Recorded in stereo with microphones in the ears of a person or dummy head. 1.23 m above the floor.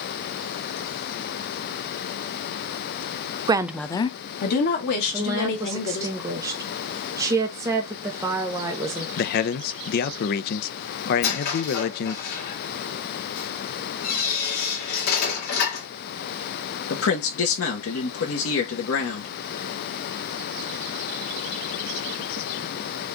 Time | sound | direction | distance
3.5 | a woman speaking | 25° right (ahead or behind) | 0.5 m
5.1 | a woman speaking | 20° right (ahead or behind) | 0.8 m
9.2 | a man speaking | 55° left (ahead or behind) | 0.6 m
11.2 | a squeak | 65° left (ahead or behind) | 1.6 m
16.9 | a man speaking | 70° left (ahead or behind) | 1.1 m